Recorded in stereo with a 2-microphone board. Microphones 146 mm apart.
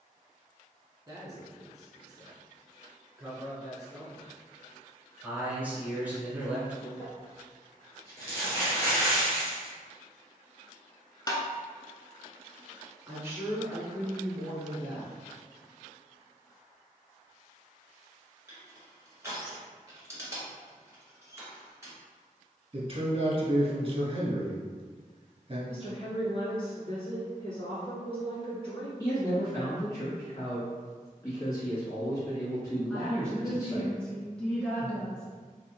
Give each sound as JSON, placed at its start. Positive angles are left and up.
{"t": 1.1, "sound": "a man speaking", "side_deg": -25, "distance_m": 1.1}
{"t": 5.2, "sound": "a man speaking", "side_deg": -10, "distance_m": 1.4}
{"t": 7.0, "sound": "crumpling", "side_deg": 20, "distance_m": 1.9}
{"t": 11.3, "sound": "tapping", "side_deg": 25, "distance_m": 0.6}
{"t": 13.1, "sound": "a woman speaking", "side_deg": -20, "distance_m": 1.2}
{"t": 18.5, "sound": "crushing", "side_deg": -20, "distance_m": 1.7}
{"t": 22.7, "sound": "a man speaking", "side_deg": -40, "distance_m": 1.3}
{"t": 25.7, "sound": "a woman speaking", "side_deg": 35, "distance_m": 1.8}
{"t": 29.0, "sound": "a man speaking", "side_deg": 25, "distance_m": 1.8}
{"t": 32.9, "sound": "a woman speaking", "side_deg": 5, "distance_m": 1.3}